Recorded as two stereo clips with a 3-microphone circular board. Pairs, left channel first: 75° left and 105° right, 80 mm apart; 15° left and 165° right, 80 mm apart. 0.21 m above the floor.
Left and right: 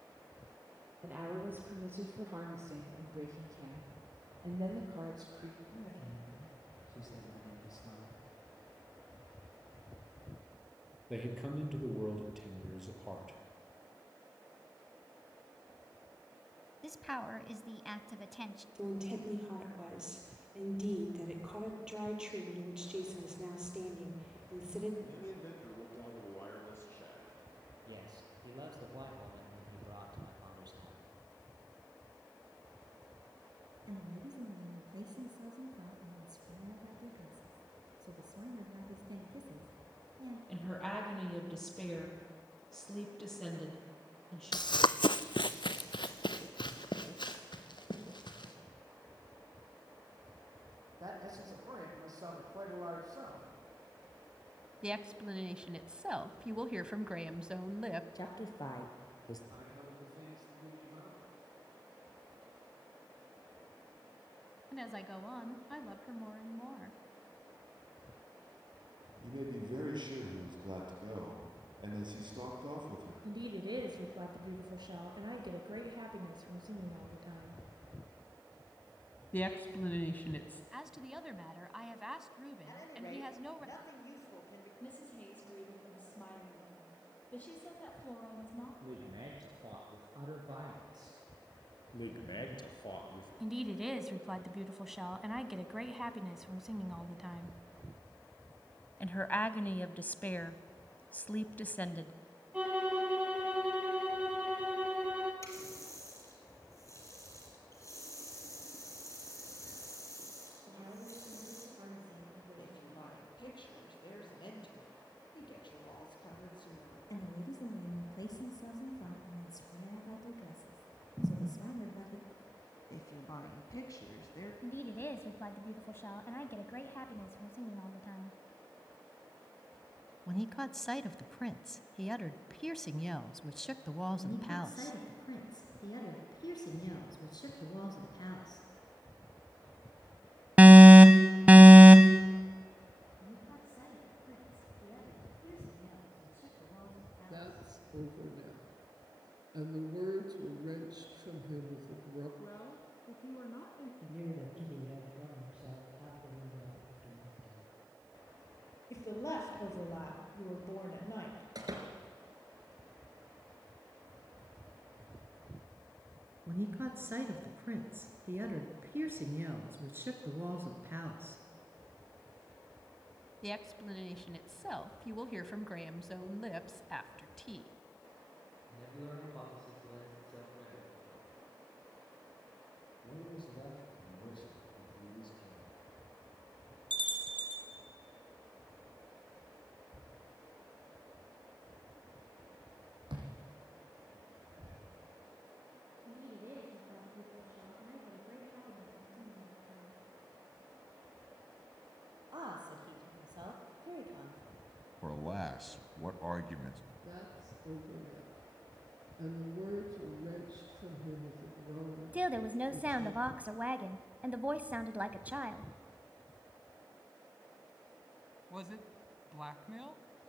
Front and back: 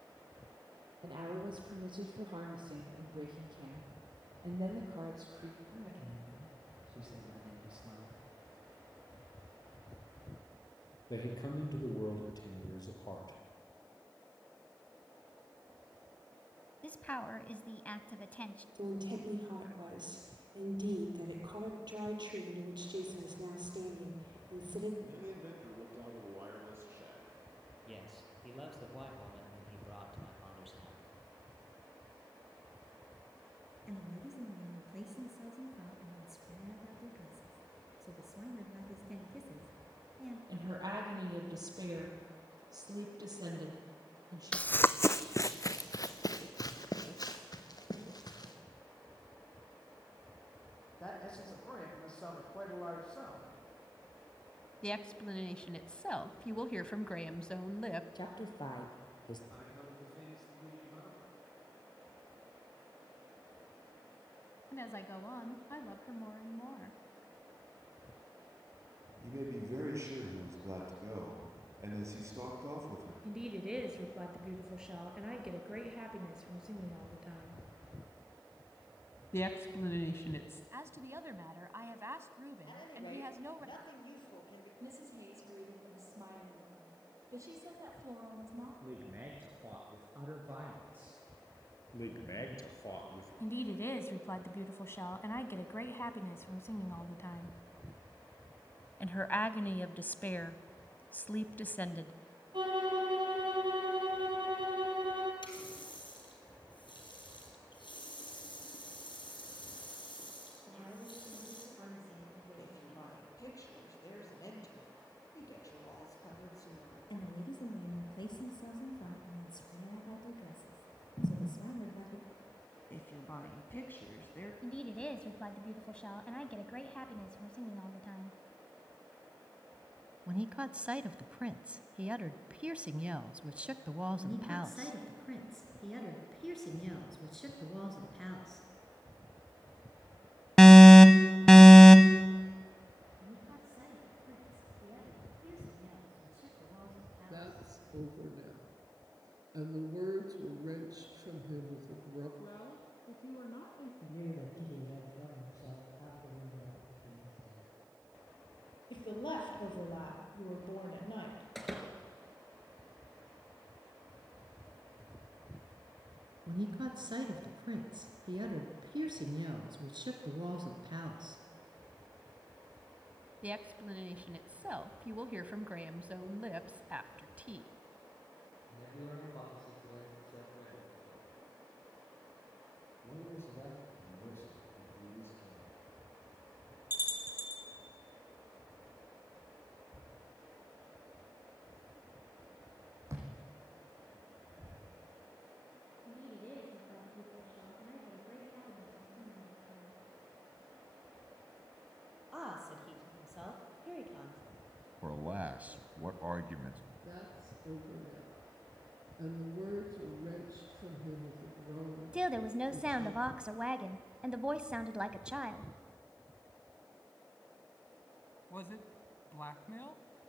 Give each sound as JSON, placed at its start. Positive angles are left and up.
{"t": 1.0, "sound": "a woman speaking", "azimuth_deg": -175, "distance_m": 5.0}
{"t": 5.7, "sound": "a man speaking", "azimuth_deg": 120, "distance_m": 8.5}
{"t": 11.1, "sound": "a man speaking", "azimuth_deg": -20, "distance_m": 5.0}
{"t": 16.8, "sound": "a woman speaking", "azimuth_deg": -15, "distance_m": 1.1}
{"t": 18.8, "sound": "a woman speaking", "azimuth_deg": 175, "distance_m": 6.0}
{"t": 25.0, "sound": "a man speaking", "azimuth_deg": 135, "distance_m": 6.0}
{"t": 27.9, "sound": "a man speaking", "azimuth_deg": -75, "distance_m": 5.5}
{"t": 33.9, "sound": "a woman speaking", "azimuth_deg": -80, "distance_m": 3.5}
{"t": 40.5, "sound": "a woman speaking", "azimuth_deg": 160, "distance_m": 6.0}
{"t": 44.5, "sound": "running footsteps", "azimuth_deg": 90, "distance_m": 0.5}
{"t": 51.0, "sound": "a man speaking", "azimuth_deg": -65, "distance_m": 7.5}
{"t": 54.8, "sound": "a woman speaking", "azimuth_deg": -45, "distance_m": 1.1}
{"t": 58.1, "sound": "a woman speaking", "azimuth_deg": 40, "distance_m": 3.5}
{"t": 59.5, "sound": "a man speaking", "azimuth_deg": -70, "distance_m": 8.5}
{"t": 64.7, "sound": "a woman speaking", "azimuth_deg": -10, "distance_m": 1.4}
{"t": 69.2, "sound": "a man speaking", "azimuth_deg": -115, "distance_m": 6.0}
{"t": 73.2, "sound": "a woman speaking", "azimuth_deg": -85, "distance_m": 4.0}
{"t": 79.3, "sound": "a woman speaking", "azimuth_deg": 25, "distance_m": 1.4}
{"t": 80.7, "sound": "a woman speaking", "azimuth_deg": 180, "distance_m": 1.3}
{"t": 82.7, "sound": "a man speaking", "azimuth_deg": 25, "distance_m": 4.5}
{"t": 84.8, "sound": "a woman speaking", "azimuth_deg": 145, "distance_m": 6.5}
{"t": 88.8, "sound": "a man speaking", "azimuth_deg": -105, "distance_m": 3.5}
{"t": 91.9, "sound": "a man speaking", "azimuth_deg": 60, "distance_m": 4.0}
{"t": 93.4, "sound": "a woman speaking", "azimuth_deg": -20, "distance_m": 1.6}
{"t": 99.0, "sound": "a woman speaking", "azimuth_deg": 40, "distance_m": 1.0}
{"t": 102.5, "sound": "a violin", "azimuth_deg": 180, "distance_m": 3.5}
{"t": 105.4, "sound": "a running tap", "azimuth_deg": 25, "distance_m": 4.0}
{"t": 110.7, "sound": "a woman speaking", "azimuth_deg": -70, "distance_m": 6.0}
{"t": 112.6, "sound": "a woman speaking", "azimuth_deg": 60, "distance_m": 6.0}
{"t": 117.1, "sound": "a woman speaking", "azimuth_deg": 40, "distance_m": 4.5}
{"t": 121.2, "sound": "a thud", "azimuth_deg": -5, "distance_m": 4.0}
{"t": 122.9, "sound": "a woman speaking", "azimuth_deg": 70, "distance_m": 1.5}
{"t": 124.6, "sound": "a woman speaking", "azimuth_deg": 80, "distance_m": 1.2}
{"t": 130.3, "sound": "a woman speaking", "azimuth_deg": 155, "distance_m": 1.0}
{"t": 134.2, "sound": "a woman speaking", "azimuth_deg": 100, "distance_m": 4.0}
{"t": 140.6, "sound": "an alarm", "azimuth_deg": -60, "distance_m": 1.1}
{"t": 143.2, "sound": "a woman speaking", "azimuth_deg": 140, "distance_m": 9.0}
{"t": 147.3, "sound": "a woman speaking", "azimuth_deg": -130, "distance_m": 4.5}
{"t": 152.4, "sound": "a woman speaking", "azimuth_deg": 25, "distance_m": 2.5}
{"t": 154.0, "sound": "a man speaking", "azimuth_deg": -30, "distance_m": 5.5}
{"t": 158.9, "sound": "a woman speaking", "azimuth_deg": 25, "distance_m": 6.0}
{"t": 161.6, "sound": "a door slam", "azimuth_deg": -75, "distance_m": 3.0}
{"t": 166.5, "sound": "a woman speaking", "azimuth_deg": -165, "distance_m": 2.5}
{"t": 173.4, "sound": "a woman speaking", "azimuth_deg": 160, "distance_m": 1.2}
{"t": 178.7, "sound": "a man speaking", "azimuth_deg": -5, "distance_m": 7.5}
{"t": 183.0, "sound": "a man speaking", "azimuth_deg": 75, "distance_m": 8.5}
{"t": 186.9, "sound": "a bell", "azimuth_deg": -105, "distance_m": 4.0}
{"t": 189.9, "sound": "a thud", "azimuth_deg": -110, "distance_m": 5.0}
{"t": 196.1, "sound": "a woman speaking", "azimuth_deg": -50, "distance_m": 4.0}
{"t": 202.3, "sound": "a woman speaking", "azimuth_deg": -80, "distance_m": 5.0}
{"t": 205.0, "sound": "a man speaking", "azimuth_deg": 165, "distance_m": 1.1}
{"t": 207.1, "sound": "a woman speaking", "azimuth_deg": -125, "distance_m": 3.5}
{"t": 212.1, "sound": "a woman speaking", "azimuth_deg": -115, "distance_m": 1.0}
{"t": 218.5, "sound": "a man speaking", "azimuth_deg": -30, "distance_m": 1.3}